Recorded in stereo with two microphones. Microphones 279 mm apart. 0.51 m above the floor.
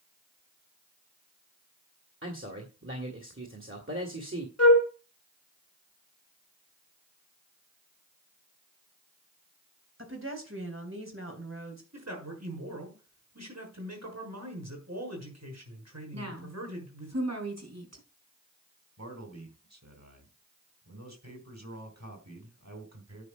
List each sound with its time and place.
2.2 s a man speaking: 50° right (ahead or behind), 1.8 m
4.6 s a flute: 65° left (ahead or behind), 2 m
10.0 s a woman speaking: 50° right (ahead or behind), 3.5 m
11.9 s a man speaking: 75° right (ahead or behind), 6.5 m
16.1 s a woman speaking: 70° right (ahead or behind), 4.5 m
19.0 s a man speaking: 75° right (ahead or behind), 3.5 m